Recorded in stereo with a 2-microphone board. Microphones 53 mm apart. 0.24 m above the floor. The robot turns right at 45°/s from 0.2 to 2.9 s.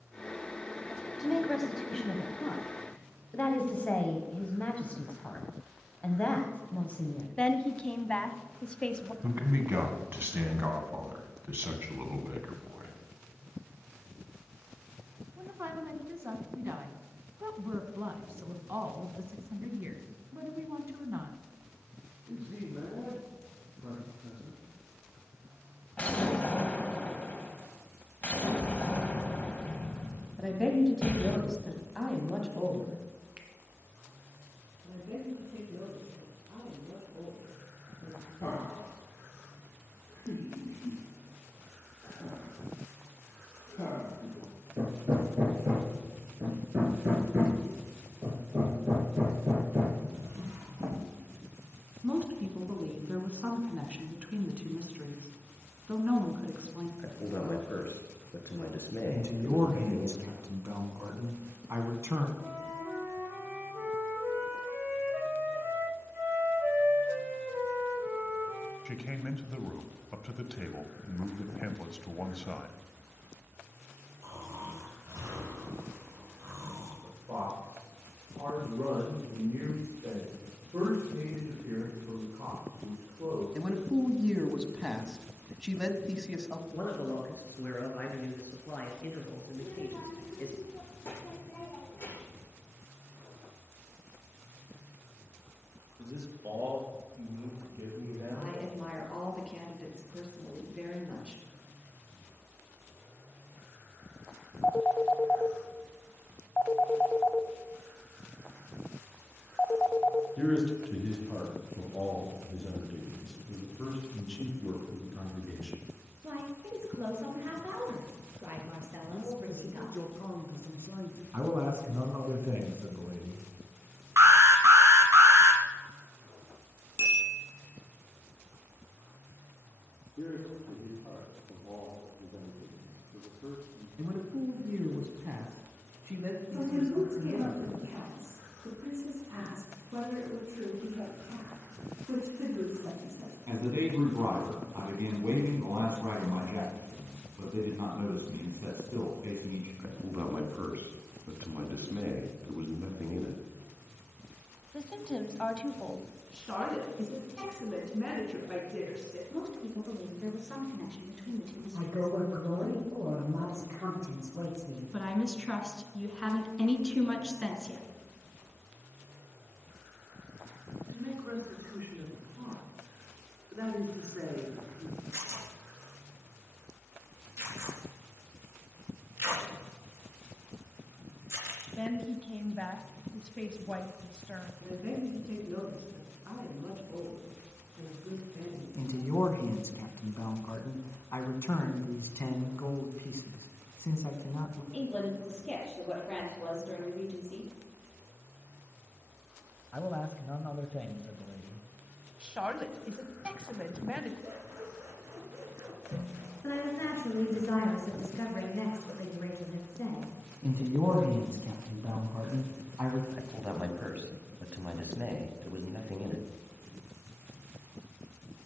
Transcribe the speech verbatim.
To make restitution of the crime. That is to say, His Majesty's part. And that, Monseigneur. Then he came back, his face... Who can be got to stand godfather to such a little beggar boy? When the final minute is up, we die. That work life, so with all of the six hundred years, whether we want to or not. You see, man. But I beg you to take notice, because I am much older. But I beg you to take notice, because I am much older. Most people believe there was some connection between the two mysteries, though no one could explain. I pulled out my purse, but to my dismay... To your hands, Captain Baumgarten, I return. She came into the room, up to the table, and moved the pamphlets to one side. Bob, hard run, and you said, first made his appearance from the cop, who was closed. And when a full year was past, she led Theseus up one of the locusts, whereof I knew the supply at intervals in the cases is... Is this all you need to give me now? I admire all the candidates personally very much. Dearest to his heart of all his undertakings was the first and chief work of the congregation. Why, it is close on half hour, cried Marcellus, bringing up. Your tongue is inside. I will ask none other thing, said the lady. Dearest to his heart of all his undertakings was the first and when a full year was past, she led Theseus up to the cats. The princess asked whether it were true he had a cat, which figured sentences. As the day grew brighter, I began waving the last rag of my jacket, but they did not notice me and sat still, facing each. I pulled out my purse, but to my dismay, there was nothing in it. The symptoms are twofold. Charlotte is an excellent manager, I dare say. Most people believe there was some connection between the two mysteries. I go where glory or modest competence waits me. But I mistrust you haven't any too much sense yet. To make restitution of the crime, that is to say... Then he came back, his face white and stern. And I beg you to take notice that I am much older and a good family. Into your hands, Captain Baumgarten, I return these ten gold pieces, since I cannot... England is a sketch of what France was during the Regency. I will ask none other thing, said the lady. Charlotte is an excellent manager. But I was naturally desirous of discovering next what Lady Rachel had said. Into your hands, Captain Baumgarten, I, re- I pulled out my purse, but to my dismay, there was nothing in it.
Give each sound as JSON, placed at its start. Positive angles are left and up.
{"t": 1.2, "sound": "a woman speaking", "azimuth_deg": -15, "distance_m": 1.3}
{"t": 7.4, "sound": "a woman speaking", "side_deg": 20, "distance_m": 1.3}
{"t": 9.2, "sound": "a man speaking", "side_deg": -50, "distance_m": 2.0}
{"t": 15.4, "sound": "a woman speaking", "side_deg": -50, "distance_m": 1.8}
{"t": 22.3, "sound": "a man speaking", "side_deg": -35, "distance_m": 3.0}
{"t": 26.0, "sound": "an explosion", "side_deg": 25, "distance_m": 1.3}
{"t": 30.4, "sound": "a woman speaking", "side_deg": -5, "distance_m": 1.6}
{"t": 33.4, "sound": "a finger snap", "side_deg": -25, "distance_m": 1.7}
{"t": 34.8, "sound": "a woman speaking", "side_deg": -55, "distance_m": 6.5}
{"t": 38.4, "sound": "laughter", "side_deg": 55, "distance_m": 4.5}
{"t": 44.8, "sound": "hammering", "side_deg": -55, "distance_m": 6.0}
{"t": 50.1, "sound": "a drawer", "side_deg": -85, "distance_m": 4.0}
{"t": 52.0, "sound": "a woman speaking", "side_deg": -25, "distance_m": 2.5}
{"t": 57.0, "sound": "a man speaking", "side_deg": 45, "distance_m": 3.0}
{"t": 59.1, "sound": "a man speaking", "side_deg": -55, "distance_m": 2.0}
{"t": 62.4, "sound": "a flute", "side_deg": -60, "distance_m": 7.0}
{"t": 68.8, "sound": "a man speaking", "side_deg": 10, "distance_m": 1.0}
{"t": 74.2, "sound": "snoring", "side_deg": -65, "distance_m": 8.0}
{"t": 77.0, "sound": "a man speaking", "side_deg": -65, "distance_m": 7.0}
{"t": 83.5, "sound": "a man speaking", "side_deg": -15, "distance_m": 1.4}
{"t": 86.7, "sound": "a man speaking", "side_deg": 30, "distance_m": 3.5}
{"t": 89.5, "sound": "a child speaking", "side_deg": 40, "distance_m": 6.0}
{"t": 96.0, "sound": "a man speaking", "side_deg": -60, "distance_m": 5.5}
{"t": 98.3, "sound": "a woman speaking", "side_deg": -15, "distance_m": 4.0}
{"t": 104.6, "sound": "a phone ringing", "side_deg": 25, "distance_m": 0.9}
{"t": 110.4, "sound": "a man speaking", "side_deg": 5, "distance_m": 3.5}
{"t": 116.2, "sound": "a woman speaking", "side_deg": -55, "distance_m": 3.5}
{"t": 119.1, "sound": "a man speaking", "side_deg": 50, "distance_m": 3.0}
{"t": 121.3, "sound": "a man speaking", "side_deg": -50, "distance_m": 2.5}
{"t": 124.2, "sound": "an alarm", "side_deg": -65, "distance_m": 2.0}
{"t": 127.0, "sound": "a bell", "side_deg": -60, "distance_m": 7.0}
{"t": 130.2, "sound": "a man speaking", "side_deg": 30, "distance_m": 6.5}
{"t": 134.0, "sound": "a man speaking", "side_deg": -55, "distance_m": 1.7}
{"t": 136.5, "sound": "a woman speaking", "side_deg": -60, "distance_m": 8.0}
{"t": 143.5, "sound": "a man speaking", "side_deg": -55, "distance_m": 5.5}
{"t": 149.8, "sound": "a man speaking", "side_deg": -45, "distance_m": 2.0}
{"t": 154.7, "sound": "a woman speaking", "side_deg": 15, "distance_m": 1.1}
{"t": 156.3, "sound": "a woman speaking", "side_deg": -10, "distance_m": 2.5}
{"t": 159.3, "sound": "a woman speaking", "side_deg": -5, "distance_m": 3.5}
{"t": 161.7, "sound": "a woman speaking", "side_deg": -70, "distance_m": 6.0}
{"t": 164.9, "sound": "a woman speaking", "side_deg": 5, "distance_m": 2.5}
{"t": 170.9, "sound": "a woman speaking", "side_deg": -50, "distance_m": 3.5}
{"t": 175.1, "sound": "tearing paper", "side_deg": -65, "distance_m": 4.0}
{"t": 181.8, "sound": "a woman speaking", "side_deg": 15, "distance_m": 1.1}
{"t": 184.6, "sound": "a woman speaking", "side_deg": -40, "distance_m": 3.0}
{"t": 188.8, "sound": "a man speaking", "side_deg": 55, "distance_m": 1.7}
{"t": 194.7, "sound": "a woman speaking", "side_deg": 15, "distance_m": 5.5}
{"t": 199.7, "sound": "a man speaking", "side_deg": 20, "distance_m": 0.9}
{"t": 202.2, "sound": "a woman speaking", "side_deg": -20, "distance_m": 1.2}
{"t": 204.2, "sound": "scissors", "side_deg": -75, "distance_m": 3.0}
{"t": 206.4, "sound": "a woman speaking", "side_deg": 55, "distance_m": 4.0}
{"t": 210.4, "sound": "a man speaking", "side_deg": -55, "distance_m": 1.6}
{"t": 213.1, "sound": "a man speaking", "side_deg": -35, "distance_m": 1.9}